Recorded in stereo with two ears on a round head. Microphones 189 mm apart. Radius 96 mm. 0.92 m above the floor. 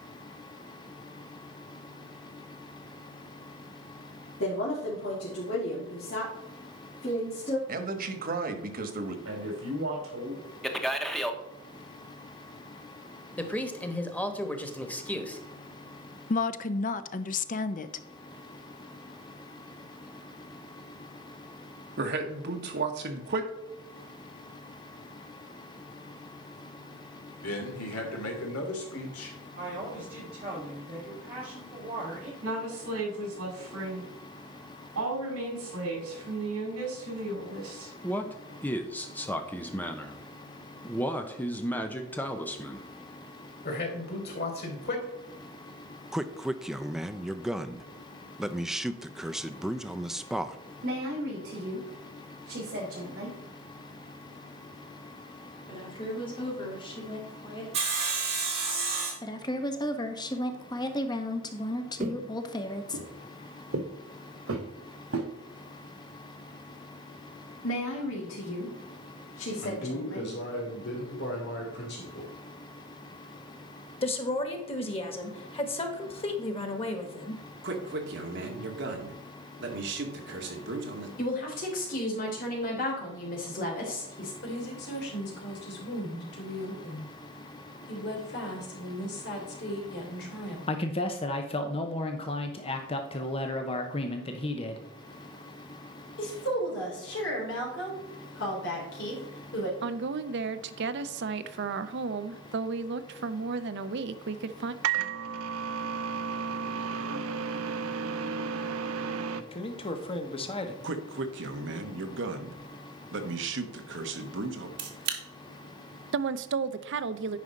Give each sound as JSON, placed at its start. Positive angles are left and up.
{"t": 4.4, "sound": "a woman speaking", "side_deg": 65, "distance_m": 3.0}
{"t": 7.7, "sound": "a man speaking", "side_deg": -45, "distance_m": 1.2}
{"t": 9.2, "sound": "a man speaking", "side_deg": -70, "distance_m": 4.5}
{"t": 10.6, "sound": "a man speaking", "side_deg": 0, "distance_m": 1.0}
{"t": 13.4, "sound": "a man speaking", "side_deg": 10, "distance_m": 1.2}
{"t": 16.3, "sound": "a woman speaking", "side_deg": 40, "distance_m": 0.6}
{"t": 22.0, "sound": "a man speaking", "side_deg": -55, "distance_m": 1.5}
{"t": 27.4, "sound": "a man speaking", "side_deg": 75, "distance_m": 2.5}
{"t": 29.6, "sound": "a woman speaking", "side_deg": -30, "distance_m": 4.0}
{"t": 32.4, "sound": "a woman speaking", "side_deg": -75, "distance_m": 5.5}
{"t": 38.0, "sound": "a man speaking", "side_deg": 10, "distance_m": 0.8}
{"t": 43.6, "sound": "a man speaking", "side_deg": 55, "distance_m": 3.0}
{"t": 46.1, "sound": "a man speaking", "side_deg": 0, "distance_m": 0.5}
{"t": 50.8, "sound": "a woman speaking", "side_deg": -45, "distance_m": 5.0}
{"t": 55.7, "sound": "a woman speaking", "side_deg": 25, "distance_m": 2.0}
{"t": 57.7, "sound": "sawing", "side_deg": -35, "distance_m": 5.5}
{"t": 59.2, "sound": "a woman speaking", "side_deg": 20, "distance_m": 1.0}
{"t": 62.0, "sound": "footsteps", "side_deg": -40, "distance_m": 1.1}
{"t": 67.6, "sound": "a woman speaking", "side_deg": 75, "distance_m": 2.5}
{"t": 69.6, "sound": "a man speaking", "side_deg": 55, "distance_m": 2.5}
{"t": 74.0, "sound": "a woman speaking", "side_deg": 30, "distance_m": 1.6}
{"t": 77.6, "sound": "a man speaking", "side_deg": -60, "distance_m": 2.0}
{"t": 81.2, "sound": "a woman speaking", "side_deg": 40, "distance_m": 3.0}
{"t": 84.4, "sound": "a woman speaking", "side_deg": 55, "distance_m": 3.0}
{"t": 90.7, "sound": "a man speaking", "side_deg": 30, "distance_m": 0.9}
{"t": 96.2, "sound": "a woman speaking", "side_deg": 55, "distance_m": 4.0}
{"t": 99.8, "sound": "a woman speaking", "side_deg": -60, "distance_m": 0.6}
{"t": 104.8, "sound": "a microwave", "side_deg": -80, "distance_m": 0.7}
{"t": 109.5, "sound": "a man speaking", "side_deg": 30, "distance_m": 1.0}
{"t": 110.8, "sound": "a man speaking", "side_deg": -60, "distance_m": 1.1}
{"t": 114.8, "sound": "a camera shutter", "side_deg": -60, "distance_m": 1.6}
{"t": 116.1, "sound": "a woman speaking", "side_deg": -65, "distance_m": 0.6}